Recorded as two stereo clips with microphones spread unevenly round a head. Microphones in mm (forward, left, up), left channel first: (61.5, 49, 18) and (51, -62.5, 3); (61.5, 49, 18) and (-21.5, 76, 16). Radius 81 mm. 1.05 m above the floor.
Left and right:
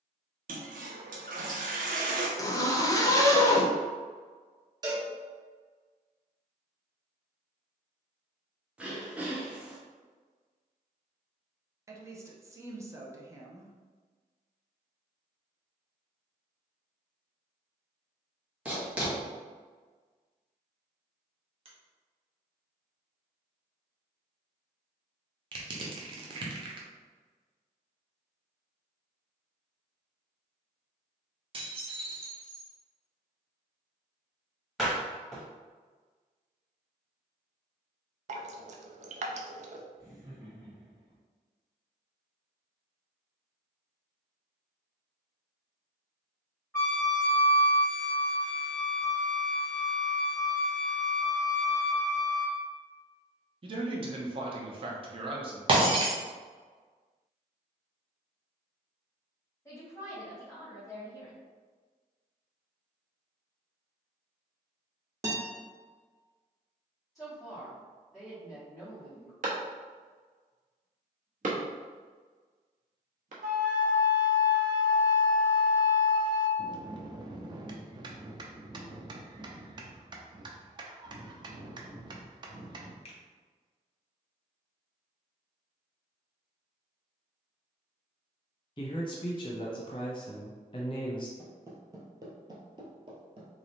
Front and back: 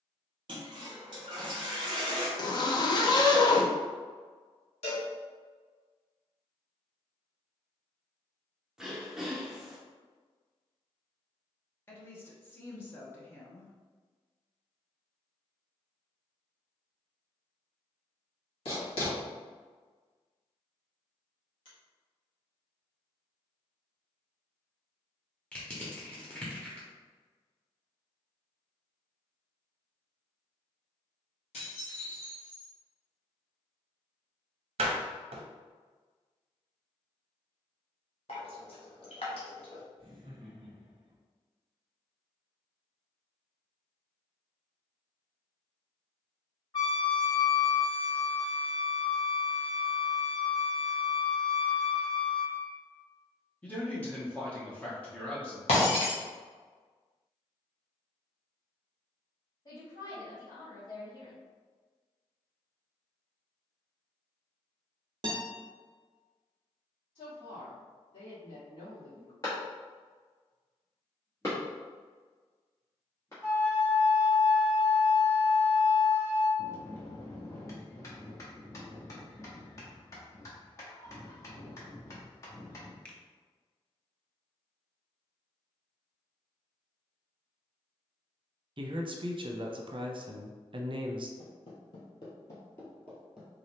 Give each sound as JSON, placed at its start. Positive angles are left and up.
{"t": 0.5, "sound": "a toilet flushing", "azimuth_deg": -135, "distance_m": 0.5}
{"t": 2.4, "sound": "a zipper", "azimuth_deg": 25, "distance_m": 0.8}
{"t": 4.8, "sound": "a cowbell", "azimuth_deg": -45, "distance_m": 1.8}
{"t": 8.8, "sound": "throat clearing", "azimuth_deg": -130, "distance_m": 0.7}
{"t": 11.9, "sound": "a woman speaking", "azimuth_deg": -70, "distance_m": 0.8}
{"t": 18.6, "sound": "writing", "azimuth_deg": -20, "distance_m": 1.9}
{"t": 21.6, "sound": "a finger snap", "azimuth_deg": -65, "distance_m": 1.4}
{"t": 25.5, "sound": "crushing", "azimuth_deg": -90, "distance_m": 0.8}
{"t": 31.5, "sound": "dishes clattering", "azimuth_deg": -55, "distance_m": 1.1}
{"t": 34.8, "sound": "a door slam", "azimuth_deg": 175, "distance_m": 0.6}
{"t": 38.3, "sound": "dripping", "azimuth_deg": -75, "distance_m": 0.6}
{"t": 40.0, "sound": "laughter", "azimuth_deg": -155, "distance_m": 1.1}
{"t": 46.7, "sound": "a trumpet", "azimuth_deg": 15, "distance_m": 1.4}
{"t": 53.6, "sound": "a man speaking", "azimuth_deg": -95, "distance_m": 0.9}
{"t": 55.7, "sound": "breaking glass", "azimuth_deg": -50, "distance_m": 1.2}
{"t": 59.6, "sound": "a woman speaking", "azimuth_deg": 15, "distance_m": 1.8}
{"t": 65.2, "sound": "a guitar", "azimuth_deg": -165, "distance_m": 0.6}
{"t": 67.2, "sound": "a woman speaking", "azimuth_deg": -5, "distance_m": 1.9}
{"t": 69.4, "sound": "a clap", "azimuth_deg": -90, "distance_m": 1.1}
{"t": 73.4, "sound": "a flute", "azimuth_deg": -115, "distance_m": 0.8}
{"t": 76.6, "sound": "a bell", "azimuth_deg": -65, "distance_m": 0.5}
{"t": 83.0, "sound": "a finger snap", "azimuth_deg": 60, "distance_m": 1.0}
{"t": 88.8, "sound": "a man speaking", "azimuth_deg": 145, "distance_m": 0.6}
{"t": 91.4, "sound": "footsteps", "azimuth_deg": -25, "distance_m": 1.8}